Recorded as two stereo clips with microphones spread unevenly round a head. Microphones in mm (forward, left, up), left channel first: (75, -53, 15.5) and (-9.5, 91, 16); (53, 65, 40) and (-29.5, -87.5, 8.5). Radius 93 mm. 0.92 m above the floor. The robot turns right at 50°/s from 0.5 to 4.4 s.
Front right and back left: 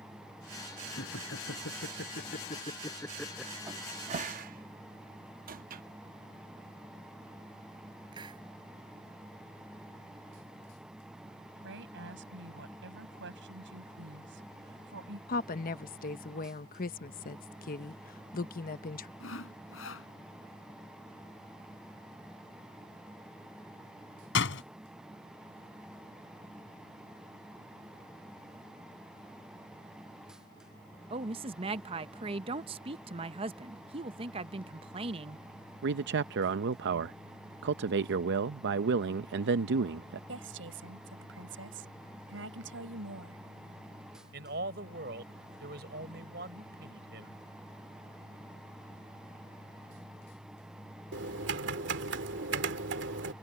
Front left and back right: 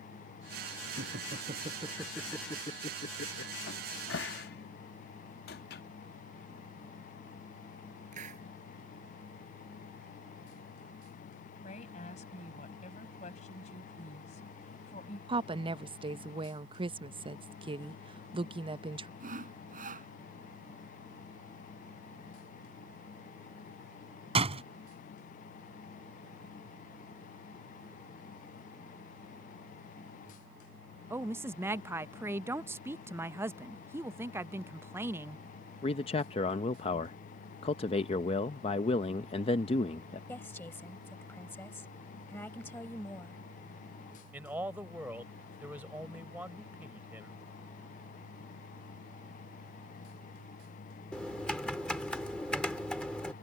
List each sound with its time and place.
0.9 s laughter: 95° right; by 3.6 s 40° left
3.7 s a cupboard door: 50° left; by 5.8 s 90° left
8.1 s a hiss: 170° right
11.6 s a woman speaking: 115° left
15.3 s a woman speaking: 75° right
19.2 s sawing: 70° right
24.4 s a door slam: 60° right
31.1 s a woman speaking: 175° left
35.8 s a man speaking: 125° left
40.3 s a woman speaking: 140° left
44.3 s a man speaking: 160° left
51.1 s typing on a keyboard: 150° left